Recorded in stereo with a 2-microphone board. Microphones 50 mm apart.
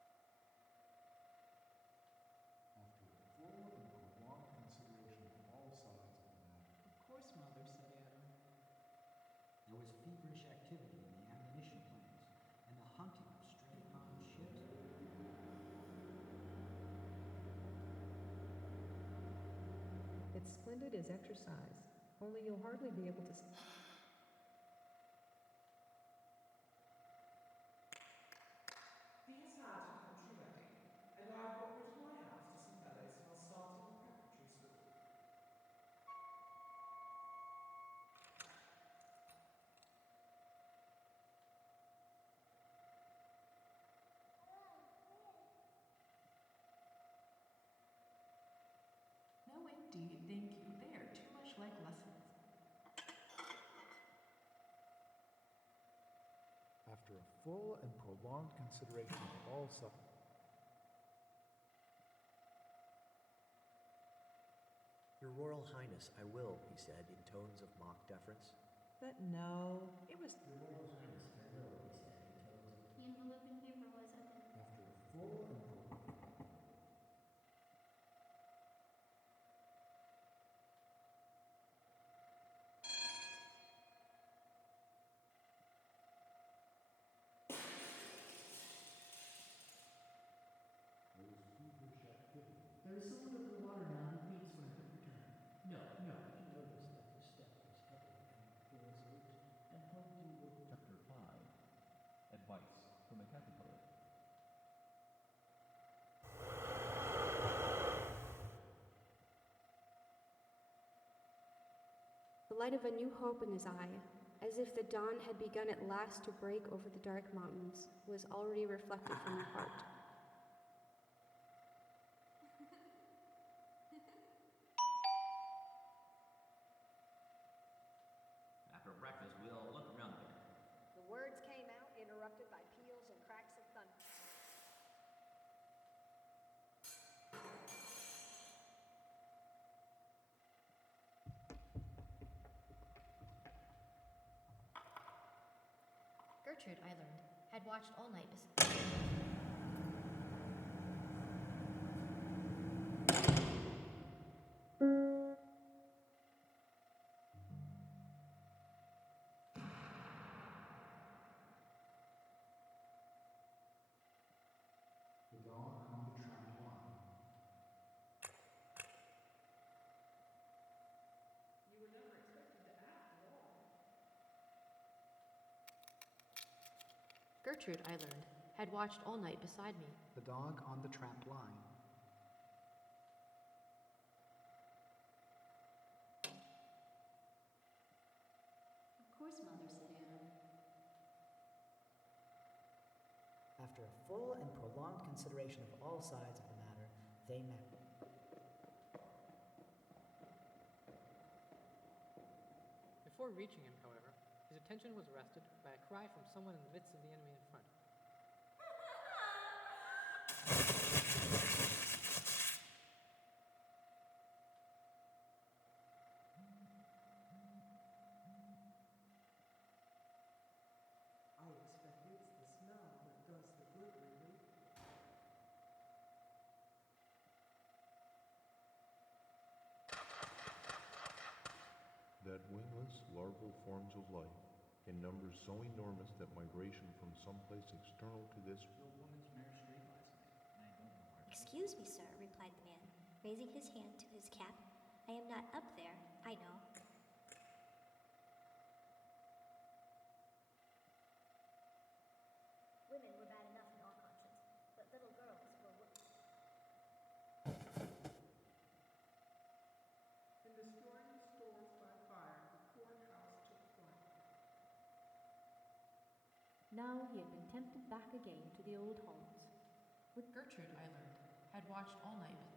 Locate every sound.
2.8 s a man speaking: 15° right (ahead or behind), 3.5 m
6.8 s a woman speaking: 15° left (ahead or behind), 4 m
9.7 s a man speaking: 20° left (ahead or behind), 3.5 m
13.7 s a microwave: 10° left (ahead or behind), 5.5 m
20.3 s a woman speaking: 30° left (ahead or behind), 0.9 m
23.5 s breathing: centre (ahead or behind), 2.5 m
27.9 s a clap: 75° left (ahead or behind), 4 m
29.3 s a woman speaking: 60° left (ahead or behind), 8.5 m
36.1 s a flute: 10° left (ahead or behind), 1.2 m
38.1 s keys jangling: 40° right (ahead or behind), 2.5 m
44.4 s a child speaking: 65° left (ahead or behind), 2 m
49.5 s a woman speaking: 15° left (ahead or behind), 4 m
52.9 s dishes clattering: 15° left (ahead or behind), 2.0 m
56.9 s a man speaking: 30° left (ahead or behind), 0.8 m
58.9 s a microwave: 60° left (ahead or behind), 4 m
65.2 s a man speaking: 5° right (ahead or behind), 1.0 m
69.0 s a woman speaking: 35° left (ahead or behind), 0.9 m
70.4 s a man speaking: 25° right (ahead or behind), 8.5 m
73.0 s a woman speaking: 35° left (ahead or behind), 4 m
74.5 s a man speaking: 60° left (ahead or behind), 5.5 m
75.9 s knocking: 55° left (ahead or behind), 1.9 m
82.8 s a bell: 25° right (ahead or behind), 2 m
87.5 s breaking glass: 55° left (ahead or behind), 6.5 m
91.1 s a man speaking: 35° left (ahead or behind), 5 m
92.8 s a woman speaking: 35° left (ahead or behind), 4 m
96.3 s a man speaking: 50° left (ahead or behind), 5 m
100.7 s a man speaking: 45° left (ahead or behind), 1.7 m
106.2 s breathing: 65° right (ahead or behind), 1.0 m
112.5 s a woman speaking: 25° left (ahead or behind), 0.8 m
119.0 s laughter: 60° left (ahead or behind), 3 m
122.4 s a giggle: 10° right (ahead or behind), 4 m
124.8 s a doorbell: 20° left (ahead or behind), 1.3 m
128.7 s a man speaking: 15° left (ahead or behind), 4 m
130.9 s a woman speaking: 5° left (ahead or behind), 1.6 m
134.0 s tearing paper: 70° left (ahead or behind), 6 m
136.8 s a clunk: 30° left (ahead or behind), 5 m
141.3 s running footsteps: 65° left (ahead or behind), 0.9 m; by 144.7 s 75° left (ahead or behind), 4.5 m
144.8 s a running tap: 40° left (ahead or behind), 2.5 m
146.4 s a woman speaking: 10° left (ahead or behind), 1.6 m
148.6 s a door slam: 65° left (ahead or behind), 1.7 m
154.8 s a piano: 70° right (ahead or behind), 0.7 m
157.3 s a ringtone: 70° left (ahead or behind), 3.5 m
159.5 s an explosion: 20° right (ahead or behind), 1.8 m
165.3 s a man speaking: 40° left (ahead or behind), 10 m
168.2 s a camera shutter: 40° right (ahead or behind), 1.4 m
171.7 s a woman speaking: 80° left, 6 m
175.7 s a crack: 25° left (ahead or behind), 0.7 m
177.4 s a woman speaking: 20° right (ahead or behind), 0.8 m
180.2 s a man speaking: 25° left (ahead or behind), 1.2 m
186.2 s a snare drum: 35° right (ahead or behind), 0.6 m
189.0 s a woman speaking: 15° right (ahead or behind), 4.5 m
193.6 s a man speaking: centre (ahead or behind), 1.7 m
197.7 s footsteps: 20° left (ahead or behind), 3 m; by 202.9 s 25° left (ahead or behind), 9.5 m
203.1 s a man speaking: 20° right (ahead or behind), 0.8 m
208.6 s laughter: 30° left (ahead or behind), 4.5 m
210.3 s crumpling: 60° left (ahead or behind), 0.7 m
216.3 s a phone buzzing: 50° left (ahead or behind), 2 m
221.4 s a woman speaking: 75° left (ahead or behind), 5 m
224.8 s a gunshot: 25° left (ahead or behind), 3 m
229.9 s a whoosh: 20° left (ahead or behind), 1.5 m
232.2 s a man speaking: 30° left (ahead or behind), 0.9 m
238.8 s a man speaking: 50° left (ahead or behind), 3.5 m
241.3 s a woman speaking: 10° right (ahead or behind), 1.2 m
246.7 s a camera shutter: 50° left (ahead or behind), 2.5 m
252.9 s a woman speaking: 55° left (ahead or behind), 2 m
255.9 s chewing: 10° right (ahead or behind), 4.5 m
257.4 s crumpling: 5° left (ahead or behind), 0.6 m
260.4 s a woman speaking: 35° left (ahead or behind), 4.5 m
266.7 s a woman speaking: 40° right (ahead or behind), 1.0 m
270.3 s a woman speaking: 5° left (ahead or behind), 2.5 m